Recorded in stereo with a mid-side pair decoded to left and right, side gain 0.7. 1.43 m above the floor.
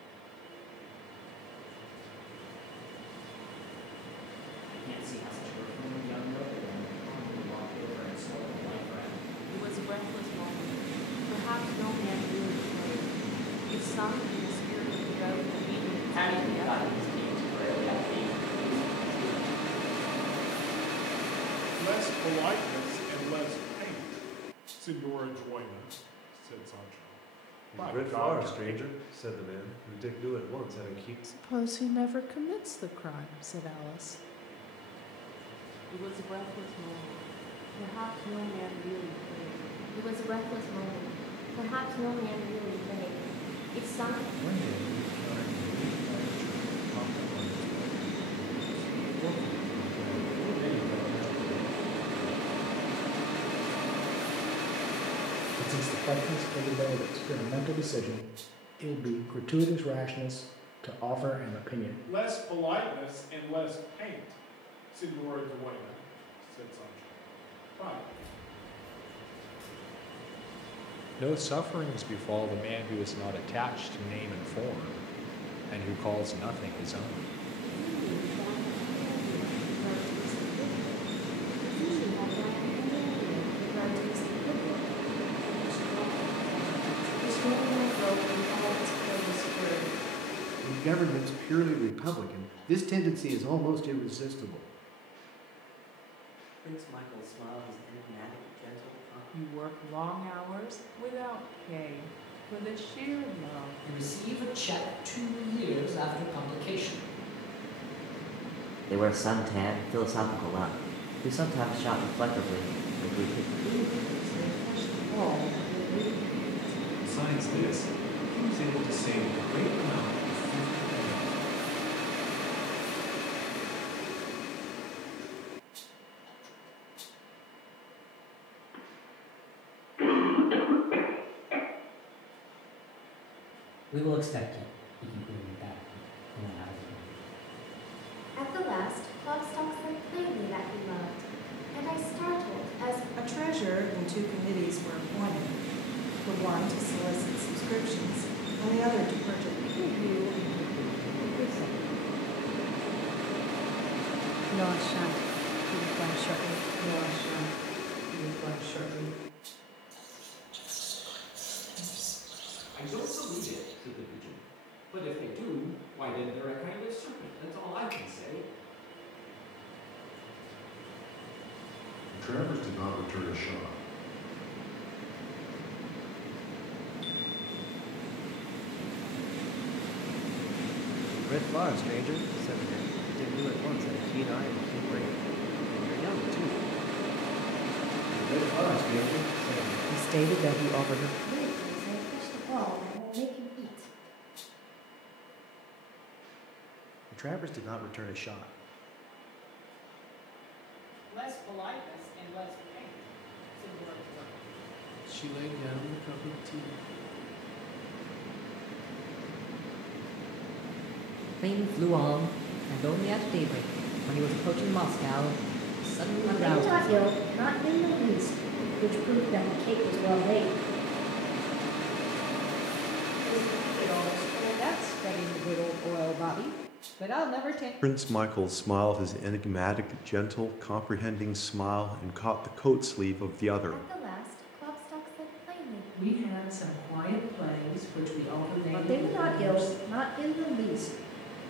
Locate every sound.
4.7 s a man speaking: 65° left, 2 m
9.5 s a woman speaking: 45° left, 0.9 m
16.1 s a man speaking: 60° left, 2.5 m
21.8 s a man speaking: 65° right, 0.9 m
27.7 s a man speaking: straight ahead, 1.5 m
31.2 s a woman speaking: 45° left, 0.6 m
35.9 s a woman speaking: 5° right, 1.0 m
40.0 s a woman speaking: 25° left, 1.2 m
44.4 s a man speaking: 60° right, 1.0 m
50.4 s a man speaking: 65° right, 1.9 m
55.6 s a man speaking: 5° right, 0.9 m
62.1 s a man speaking: 70° left, 3 m
68.1 s keys jangling: 60° left, 3.5 m
71.2 s a man speaking: 15° left, 0.7 m
77.6 s a woman speaking: 65° right, 0.7 m
81.6 s a woman speaking: 50° right, 0.9 m
87.2 s a woman speaking: 50° left, 1.9 m
90.6 s a man speaking: 55° right, 1.0 m
96.6 s a man speaking: 60° left, 2.5 m
99.3 s a woman speaking: 50° right, 1.0 m
103.8 s a man speaking: 65° left, 3.5 m
108.9 s a man speaking: 35° right, 0.8 m
113.6 s a woman speaking: 35° right, 1.8 m
117.0 s a man speaking: 55° left, 2.0 m
128.7 s a cough: 70° left, 3.5 m
133.9 s a man speaking: 70° left, 3 m
138.4 s a woman speaking: 50° left, 2.5 m
143.2 s a woman speaking: 35° right, 1.8 m
149.6 s a man speaking: 55° left, 0.5 m
154.5 s a woman speaking: 10° right, 0.7 m
156.8 s a woman speaking: 55° right, 2.0 m
159.9 s whispering: 70° right, 1.3 m
162.8 s a man speaking: 60° left, 3.5 m
167.9 s a finger snap: 60° left, 2.5 m
172.1 s a man speaking: 50° left, 2 m
177.0 s a chime: 5° left, 1.4 m
181.1 s a man speaking: 25° left, 0.7 m
188.1 s a man speaking: 45° right, 1.6 m
189.9 s a woman speaking: 35° right, 0.7 m
191.2 s a woman speaking: 65° right, 1.8 m
197.1 s a man speaking: 10° right, 0.9 m
201.1 s a man speaking: 70° left, 3 m
205.1 s a woman speaking: 50° left, 1.2 m
211.4 s a man speaking: 30° right, 0.7 m
216.3 s a woman speaking: 65° right, 1.0 m
223.2 s a woman speaking: 60° left, 3.5 m
224.6 s a woman speaking: 10° left, 0.8 m
227.8 s a man speaking: 5° left, 0.6 m
233.7 s a woman speaking: 25° right, 1.7 m
235.9 s a woman speaking: 70° left, 3 m
238.7 s a woman speaking: 20° right, 1.2 m